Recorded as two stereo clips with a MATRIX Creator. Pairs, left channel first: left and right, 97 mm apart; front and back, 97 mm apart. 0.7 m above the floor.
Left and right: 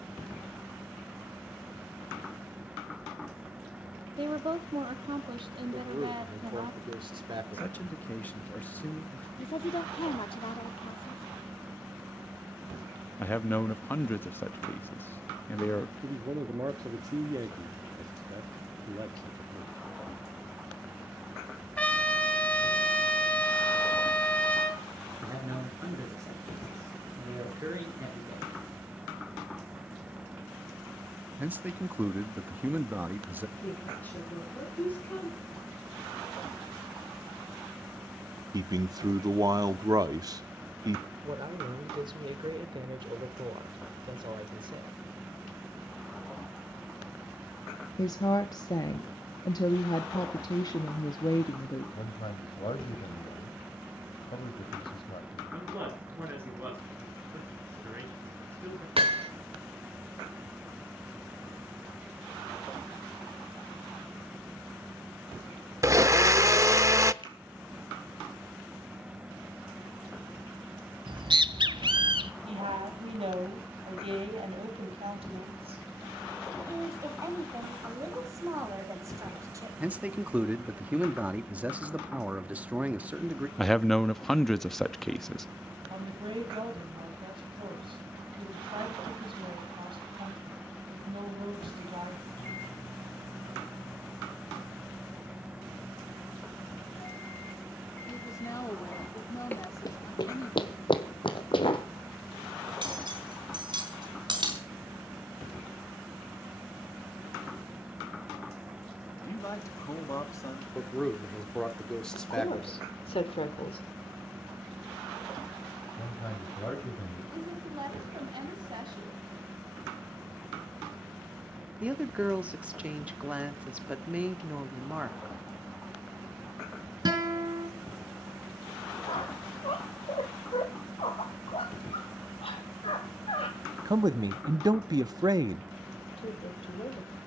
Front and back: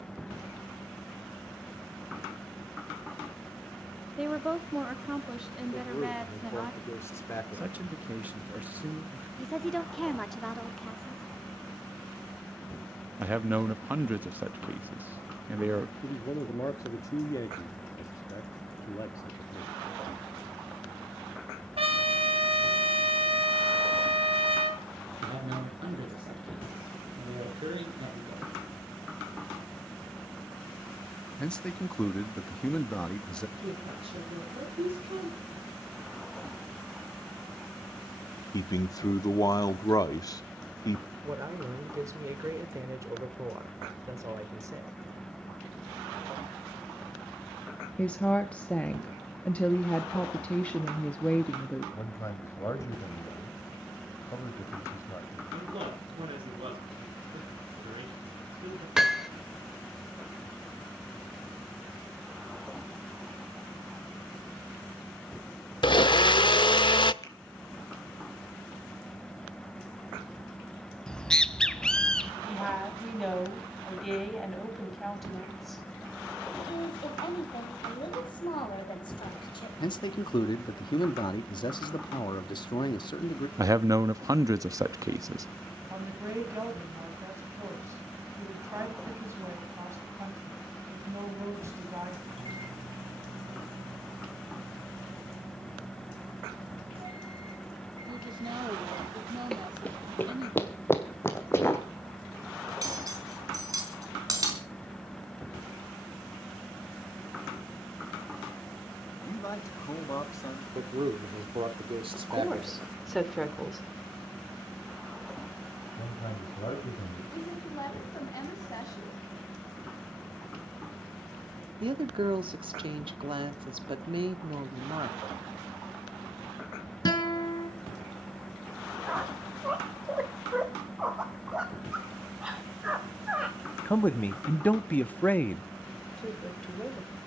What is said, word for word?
They were both more accomplished and better read than Arthur. Such indications are soon... He says you don't care much about old castles. I have known of hundreds of such cases, and they are... It is one of the marks of a true Yankee, I suspect, who likes such a place. I have known hundreds of such cases, and they are occurring every day. Hence they concluded that the human body possessed... Keeping through the wild rice, he... What I know gives me a great advantage over Thor. That's all I can say. His heart sank until he had palpitation in his waiting booth. One plant is larger than the other. Color difference is not good. I'm glad Thor as he was. Hence they concluded that the human body possesses the power of destroying a certain degree... I have known of hundreds of such cases. On the Grey Garden, my best horse, he would try to pick his way across the country with no roads to guide him. He was now a world with no message from anything. Home up, son. But Rue has brought the ghosts back. Of course, said Freckles. Sometimes it's larger than you. Is it the letter from Emma Session? The other girls exchanged glances, but made no remark. Come with me, and don't be afraid.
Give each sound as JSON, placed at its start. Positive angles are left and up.
{"t": 4.2, "sound": "a woman speaking", "azimuth_deg": -100, "distance_m": 1.1}
{"t": 5.7, "sound": "a man speaking", "azimuth_deg": -60, "distance_m": 1.7}
{"t": 7.5, "sound": "a man speaking", "azimuth_deg": 135, "distance_m": 1.2}
{"t": 9.4, "sound": "a woman speaking", "azimuth_deg": 85, "distance_m": 1.4}
{"t": 13.2, "sound": "a man speaking", "azimuth_deg": 130, "distance_m": 0.5}
{"t": 16.0, "sound": "a man speaking", "azimuth_deg": -45, "distance_m": 0.8}
{"t": 21.8, "sound": "a trumpet", "azimuth_deg": 165, "distance_m": 2.5}
{"t": 25.2, "sound": "a man speaking", "azimuth_deg": -150, "distance_m": 9.5}
{"t": 31.4, "sound": "a man speaking", "azimuth_deg": -65, "distance_m": 0.6}
{"t": 33.6, "sound": "a woman speaking", "azimuth_deg": 165, "distance_m": 9.5}
{"t": 38.5, "sound": "a man speaking", "azimuth_deg": -45, "distance_m": 1.0}
{"t": 41.2, "sound": "a man speaking", "azimuth_deg": -125, "distance_m": 1.8}
{"t": 48.0, "sound": "a woman speaking", "azimuth_deg": 70, "distance_m": 0.9}
{"t": 52.0, "sound": "a man speaking", "azimuth_deg": 60, "distance_m": 3.0}
{"t": 55.5, "sound": "a man speaking", "azimuth_deg": -155, "distance_m": 9.5}
{"t": 59.0, "sound": "hammering", "azimuth_deg": -95, "distance_m": 2.0}
{"t": 65.8, "sound": "a blender", "azimuth_deg": -30, "distance_m": 0.6}
{"t": 67.2, "sound": "a finger snap", "azimuth_deg": -55, "distance_m": 4.0}
{"t": 71.1, "sound": "a bird", "azimuth_deg": -80, "distance_m": 0.8}
{"t": 72.5, "sound": "a woman speaking", "azimuth_deg": -90, "distance_m": 4.5}
{"t": 76.5, "sound": "a woman speaking", "azimuth_deg": -35, "distance_m": 5.5}
{"t": 79.8, "sound": "a man speaking", "azimuth_deg": -20, "distance_m": 1.1}
{"t": 83.6, "sound": "a man speaking", "azimuth_deg": 175, "distance_m": 0.6}
{"t": 85.9, "sound": "a woman speaking", "azimuth_deg": -120, "distance_m": 5.0}
{"t": 92.3, "sound": "a microwave", "azimuth_deg": 160, "distance_m": 8.5}
{"t": 98.1, "sound": "a woman speaking", "azimuth_deg": 145, "distance_m": 1.3}
{"t": 99.5, "sound": "running footsteps", "azimuth_deg": 70, "distance_m": 0.7}
{"t": 102.7, "sound": "cutlery clinking", "azimuth_deg": -130, "distance_m": 4.5}
{"t": 109.2, "sound": "a man speaking", "azimuth_deg": 45, "distance_m": 1.6}
{"t": 110.8, "sound": "a man speaking", "azimuth_deg": 175, "distance_m": 2.0}
{"t": 112.1, "sound": "a woman speaking", "azimuth_deg": 90, "distance_m": 2.0}
{"t": 116.0, "sound": "a man speaking", "azimuth_deg": 30, "distance_m": 4.5}
{"t": 117.3, "sound": "a woman speaking", "azimuth_deg": -55, "distance_m": 4.5}
{"t": 121.8, "sound": "a woman speaking", "azimuth_deg": -165, "distance_m": 1.2}
{"t": 127.0, "sound": "a guitar", "azimuth_deg": -45, "distance_m": 3.5}
{"t": 129.1, "sound": "a squeak", "azimuth_deg": 100, "distance_m": 2.5}
{"t": 133.8, "sound": "a man speaking", "azimuth_deg": -65, "distance_m": 0.6}
{"t": 136.2, "sound": "a woman speaking", "azimuth_deg": 85, "distance_m": 3.5}